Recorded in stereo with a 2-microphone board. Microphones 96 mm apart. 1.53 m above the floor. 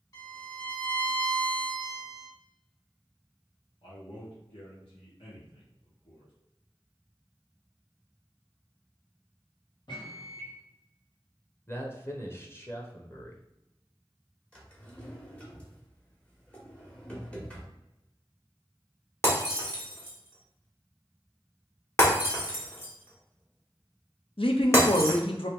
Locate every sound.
0.1 s a violin: 35° left (ahead or behind), 1.7 m
3.8 s a man speaking: 80° left, 1.4 m
9.9 s a microwave: 55° left (ahead or behind), 1.3 m
11.7 s a man speaking: 25° left (ahead or behind), 0.7 m
14.5 s a drawer: 15° left (ahead or behind), 1.1 m
19.2 s breaking glass: 30° left (ahead or behind), 1.2 m
24.4 s a woman speaking: 70° left (ahead or behind), 0.6 m